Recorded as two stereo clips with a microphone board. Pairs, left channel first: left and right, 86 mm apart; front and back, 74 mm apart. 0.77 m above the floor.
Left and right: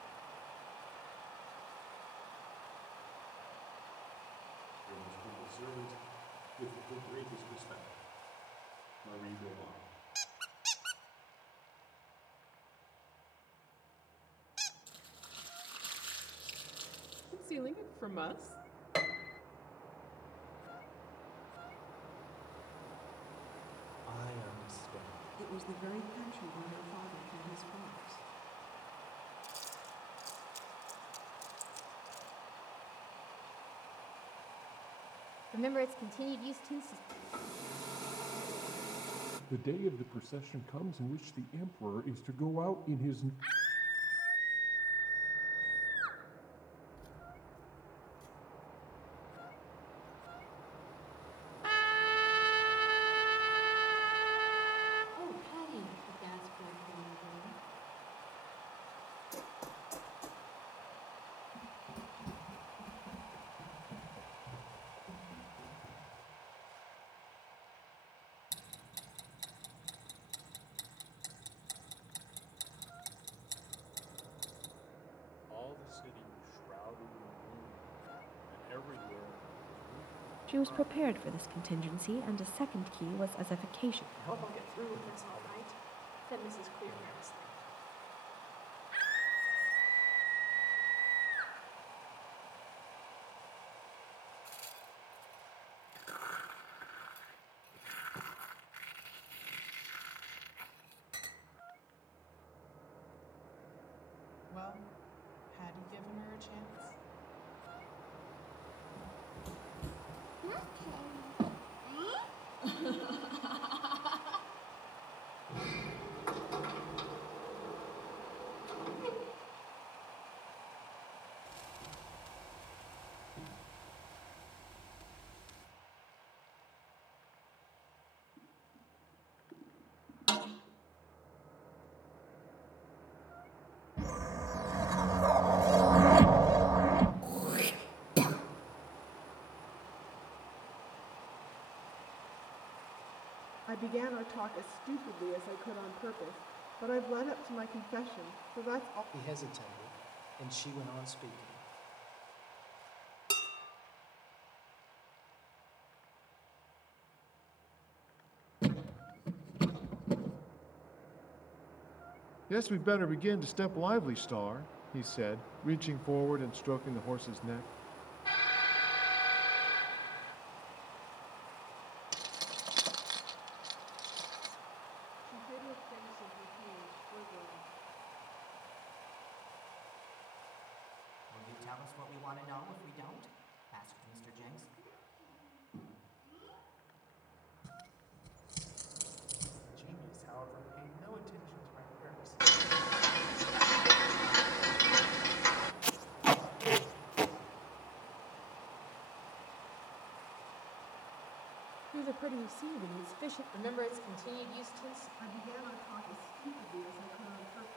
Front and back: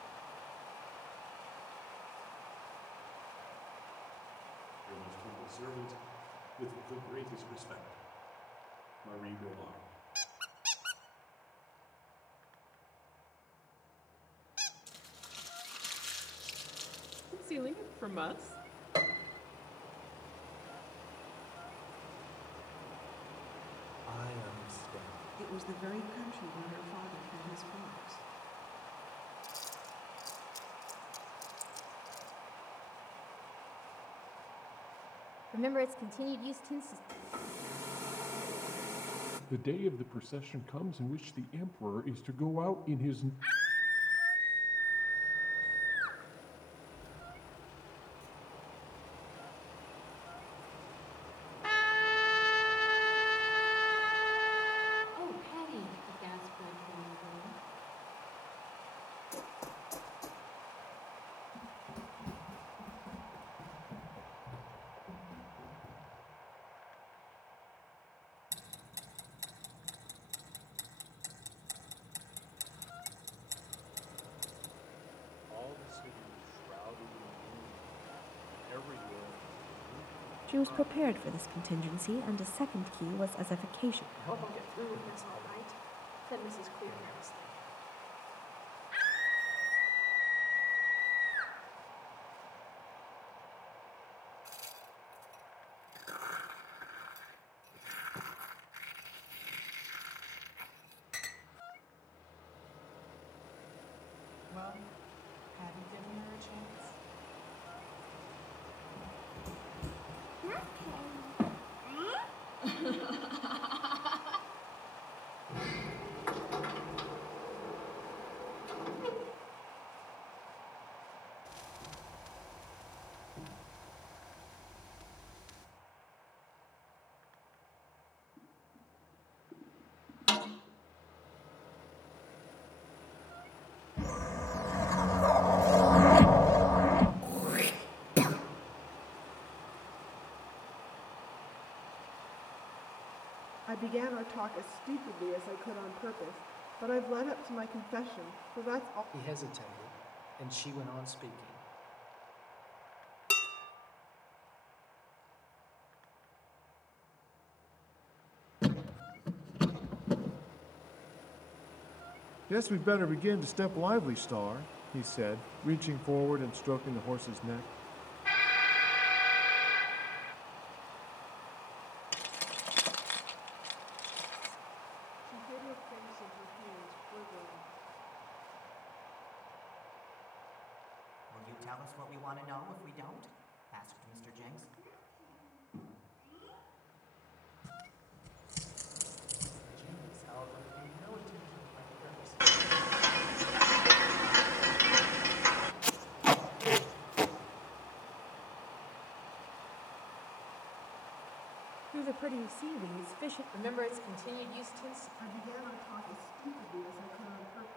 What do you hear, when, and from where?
4.9 s a man speaking: 95° left, 9 m
10.2 s a squeak: straight behind, 0.7 m
14.9 s crumpling: 85° left, 6 m
17.3 s a woman speaking: 105° left, 1.5 m
18.9 s a piano: straight behind, 0.8 m
24.1 s a man speaking: 120° left, 2.5 m
25.4 s a woman speaking: 95° left, 4.5 m
29.4 s chewing: 35° left, 4 m
35.5 s a woman speaking: 130° left, 0.8 m
37.1 s a hair dryer: 125° left, 1.5 m
39.5 s a man speaking: 70° left, 0.7 m
43.4 s a scream: 60° left, 4 m
46.9 s keys jangling: 55° left, 8.5 m
51.6 s a trumpet: 75° left, 2.5 m
55.1 s a woman speaking: 70° left, 3 m
59.3 s running footsteps: 50° left, 1.8 m; by 60.4 s 30° left, 1.9 m
61.5 s running footsteps: 90° left, 1.5 m; by 66.2 s 50° left, 5.5 m
68.5 s ticking: 135° left, 5 m
75.5 s a man speaking: 135° left, 2.0 m
80.5 s a woman speaking: 150° right, 0.5 m
84.2 s a woman speaking: 40° left, 2.5 m
88.9 s a scream: 100° left, 8 m
94.5 s a crack: 145° left, 2.5 m
101.1 s a clink: 95° right, 1.1 m
104.5 s a woman speaking: 135° left, 2.5 m
109.0 s running footsteps: 140° right, 1.0 m; by 111.3 s 110° left, 2 m
110.4 s a child speaking: 115° right, 0.6 m
112.6 s laughter: 75° left, 3.5 m
115.5 s a sliding door: 65° left, 3 m
121.5 s a thud: 105° left, 6.5 m
128.4 s boiling: 85° left, 1.8 m
130.3 s a snare drum: 75° left, 1.7 m
134.0 s a whoosh: 40° right, 0.8 m
137.2 s throat clearing: 65° left, 3 m
143.7 s a woman speaking: 110° left, 1.4 m
149.1 s a man speaking: 115° left, 2 m
153.3 s dishes clattering: 70° left, 1.7 m
158.6 s a thud: 80° left, 2 m
162.5 s a man speaking: 150° left, 0.5 m
168.2 s an alarm: 70° left, 1.4 m
172.1 s keys jangling: 60° right, 0.6 m
175.2 s a woman speaking: 50° left, 1.6 m
181.3 s a man speaking: 115° left, 5 m
184.8 s a child speaking: 125° left, 9 m
187.6 s tearing paper: 125° left, 5.5 m
189.6 s a man speaking: 55° left, 5 m
192.4 s a chime: 135° left, 0.9 m
195.8 s tape being pulled: 40° left, 1.1 m
201.9 s a woman speaking: 130° right, 0.8 m
203.5 s a woman speaking: 125° left, 3 m
205.2 s a woman speaking: 40° left, 9.5 m